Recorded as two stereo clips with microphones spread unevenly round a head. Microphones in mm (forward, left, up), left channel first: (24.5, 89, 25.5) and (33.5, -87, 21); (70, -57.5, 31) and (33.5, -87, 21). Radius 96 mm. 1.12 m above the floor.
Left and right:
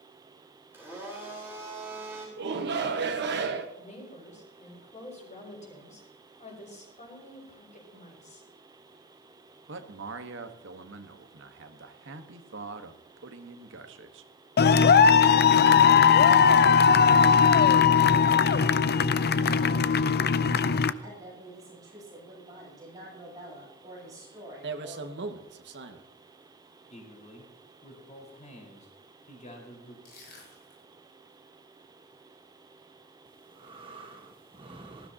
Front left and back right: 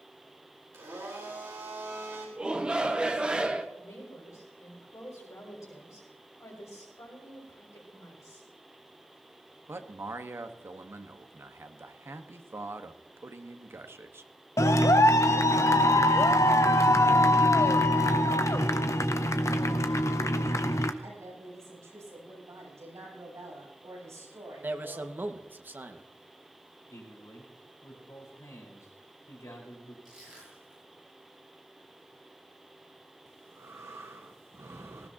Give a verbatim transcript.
Neighbors and close relatives are the spiny pocket mice. But Marya Philimonovna had the happy thought of putting in gushers. This intrusive little body did not know Bella or his story. There were some moments of silence. Eagerly, with both hands, he gathered the...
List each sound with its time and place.
0.7 s a blender: 165° right, 4.5 m
2.4 s a shout: 80° right, 1.4 m
3.8 s a woman speaking: 45° left, 5.5 m
9.7 s a man speaking: 110° right, 1.5 m
14.6 s a clap: 70° left, 0.6 m
21.0 s a woman speaking: 160° right, 10 m
24.6 s a man speaking: 105° right, 1.8 m
26.9 s a man speaking: 45° left, 5 m
30.1 s crushing: 135° left, 8 m
33.3 s breathing: 150° right, 1.5 m